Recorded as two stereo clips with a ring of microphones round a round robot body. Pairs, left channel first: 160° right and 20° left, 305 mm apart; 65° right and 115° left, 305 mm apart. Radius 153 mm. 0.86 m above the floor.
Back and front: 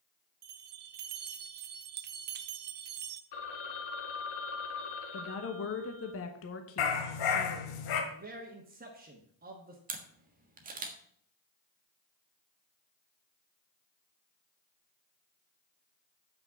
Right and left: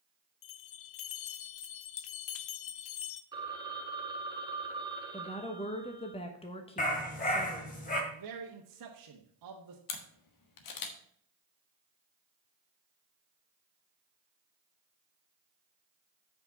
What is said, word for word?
But not a word of the backdoor key was said. The very inception of the...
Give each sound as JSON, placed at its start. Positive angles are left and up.
{"t": 0.4, "sound": "a bell", "azimuth_deg": -30, "distance_m": 0.6}
{"t": 3.3, "sound": "a phone ringing", "azimuth_deg": -170, "distance_m": 1.6}
{"t": 5.1, "sound": "a woman speaking", "azimuth_deg": -135, "distance_m": 1.1}
{"t": 6.8, "sound": "a dog barking", "azimuth_deg": -135, "distance_m": 2.0}
{"t": 8.1, "sound": "a man speaking", "azimuth_deg": 85, "distance_m": 1.4}
{"t": 9.9, "sound": "a camera shutter", "azimuth_deg": -40, "distance_m": 1.5}